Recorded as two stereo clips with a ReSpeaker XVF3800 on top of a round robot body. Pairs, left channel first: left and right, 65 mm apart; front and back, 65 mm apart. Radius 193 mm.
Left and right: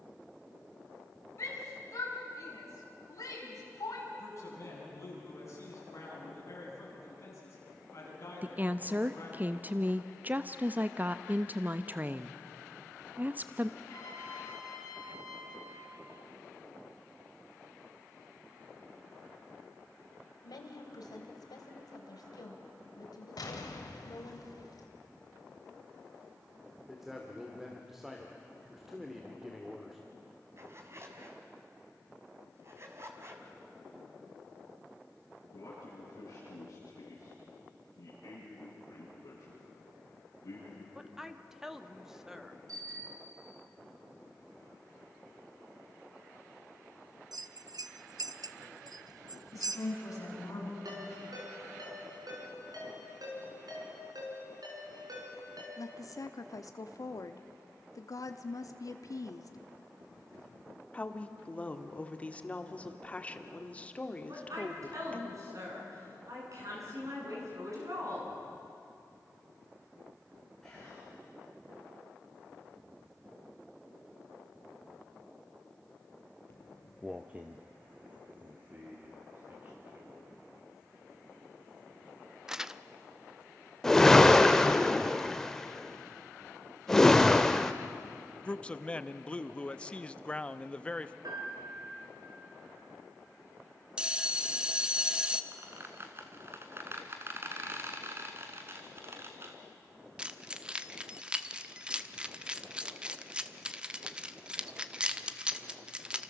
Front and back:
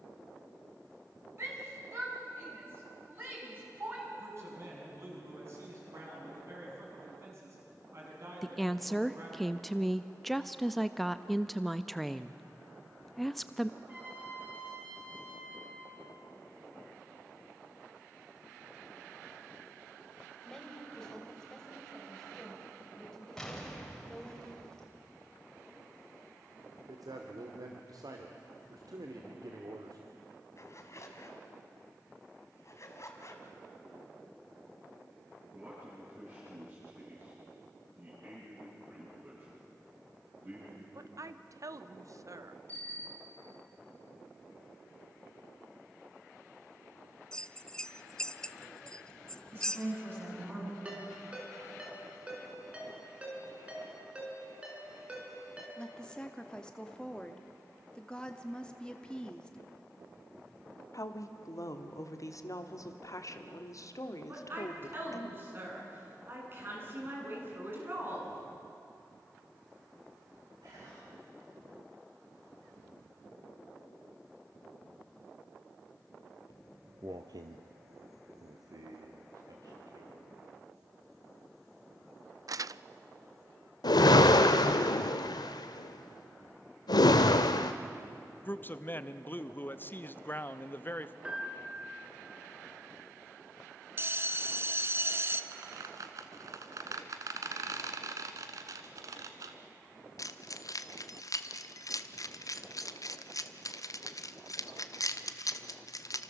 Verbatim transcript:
The answer came to me just as I got into my train. Ask them. Many have presented specimens of their skill, but to this day, no one can... It's after those men have decided. There's too many of you giving orders. What do you wish to, Missus Higgs? He aided with great pleasure. Leaving you... But I tell you, sir. The strength was abnormal. Let the sacrifice go forward. The gods must be appeased. How we glow over these novels of passion when the story is told with... But I tell you, sir, I can't see my way through it at all. Walking. Groups of men in blue who had seized ground in the very...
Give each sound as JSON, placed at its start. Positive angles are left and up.
{"t": 1.4, "sound": "a shout", "azimuth_deg": 135, "distance_m": 6.5}
{"t": 4.2, "sound": "a man speaking", "azimuth_deg": 135, "distance_m": 7.0}
{"t": 8.4, "sound": "a woman speaking", "azimuth_deg": -85, "distance_m": 0.9}
{"t": 13.8, "sound": "a trumpet", "azimuth_deg": 120, "distance_m": 7.0}
{"t": 20.4, "sound": "a woman speaking", "azimuth_deg": 80, "distance_m": 4.0}
{"t": 23.4, "sound": "an explosion", "azimuth_deg": 85, "distance_m": 3.5}
{"t": 26.9, "sound": "a man speaking", "azimuth_deg": -175, "distance_m": 2.0}
{"t": 30.6, "sound": "a zipper", "azimuth_deg": -40, "distance_m": 2.5}
{"t": 35.5, "sound": "a man speaking", "azimuth_deg": 125, "distance_m": 9.0}
{"t": 41.0, "sound": "a woman speaking", "azimuth_deg": -170, "distance_m": 1.2}
{"t": 42.7, "sound": "a bicycle bell", "azimuth_deg": -65, "distance_m": 5.0}
{"t": 47.3, "sound": "a bell", "azimuth_deg": -80, "distance_m": 0.5}
{"t": 49.5, "sound": "a woman speaking", "azimuth_deg": 125, "distance_m": 7.0}
{"t": 50.9, "sound": "a ringtone", "azimuth_deg": -110, "distance_m": 6.0}
{"t": 55.8, "sound": "a woman speaking", "azimuth_deg": 75, "distance_m": 1.2}
{"t": 60.9, "sound": "a woman speaking", "azimuth_deg": 25, "distance_m": 1.9}
{"t": 64.3, "sound": "a woman speaking", "azimuth_deg": -125, "distance_m": 8.0}
{"t": 70.6, "sound": "whispering", "azimuth_deg": 175, "distance_m": 9.5}
{"t": 76.5, "sound": "footsteps", "azimuth_deg": 45, "distance_m": 0.7}
{"t": 82.5, "sound": "crumpling", "azimuth_deg": -170, "distance_m": 0.5}
{"t": 83.8, "sound": "a whoosh", "azimuth_deg": 10, "distance_m": 0.5}
{"t": 88.5, "sound": "a man speaking", "azimuth_deg": 30, "distance_m": 1.1}
{"t": 91.2, "sound": "a piano", "azimuth_deg": -105, "distance_m": 5.5}
{"t": 94.0, "sound": "a bell", "azimuth_deg": -155, "distance_m": 1.3}
{"t": 95.5, "sound": "a squeak", "azimuth_deg": -145, "distance_m": 1.0}
{"t": 100.2, "sound": "keys jangling", "azimuth_deg": -15, "distance_m": 1.2}